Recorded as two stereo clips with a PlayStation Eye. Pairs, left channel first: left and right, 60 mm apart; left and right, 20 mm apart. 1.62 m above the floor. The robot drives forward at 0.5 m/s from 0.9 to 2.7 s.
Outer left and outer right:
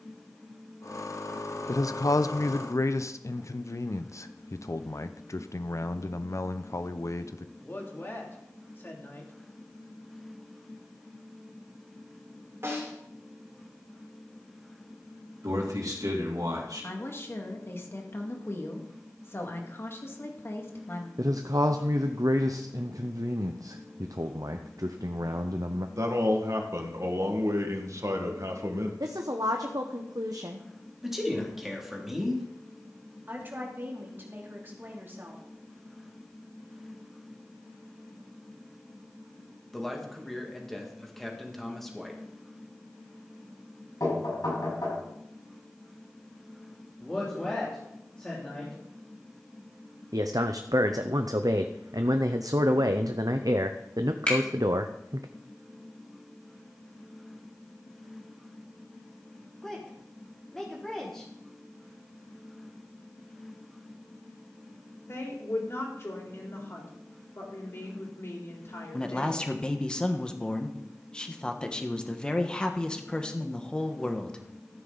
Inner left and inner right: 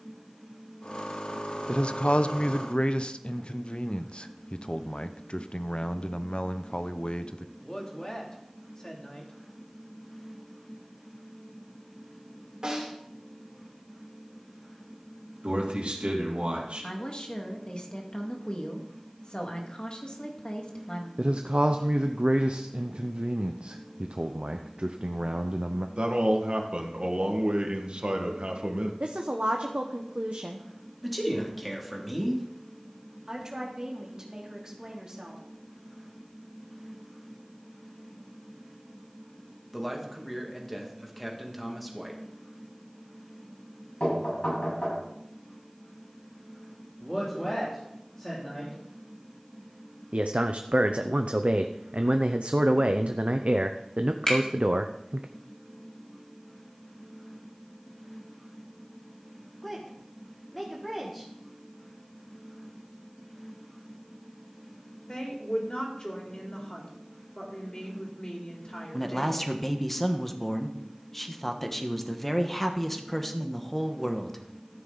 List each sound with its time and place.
1.7 s a man speaking: 60° left (ahead or behind), 0.6 m; by 7.5 s 55° left (ahead or behind), 0.6 m
7.6 s a man speaking: 35° left (ahead or behind), 2.5 m
12.6 s a snare drum: 40° right (ahead or behind), 4.5 m
15.4 s a man speaking: 75° right (ahead or behind), 3 m
16.8 s a woman speaking: 45° left (ahead or behind), 2 m
21.2 s a man speaking: 70° right (ahead or behind), 0.7 m
26.0 s a man speaking: 60° right (ahead or behind), 1.8 m
29.0 s a woman speaking: 80° right, 1.0 m
31.0 s a man speaking: 5° right (ahead or behind), 2.5 m
33.3 s a woman speaking: 35° right (ahead or behind), 3 m
39.7 s a man speaking: 5° left (ahead or behind), 2 m
44.0 s knocking: 80° left, 7.5 m
47.0 s a man speaking: 15° left (ahead or behind), 3 m
50.1 s a man speaking: 85° right, 0.6 m
54.3 s a finger snap: 20° left (ahead or behind), 4 m
59.6 s a woman speaking: 5° left (ahead or behind), 1.4 m
65.1 s a woman speaking: 45° left (ahead or behind), 4 m
68.9 s a man speaking: 15° left (ahead or behind), 1.3 m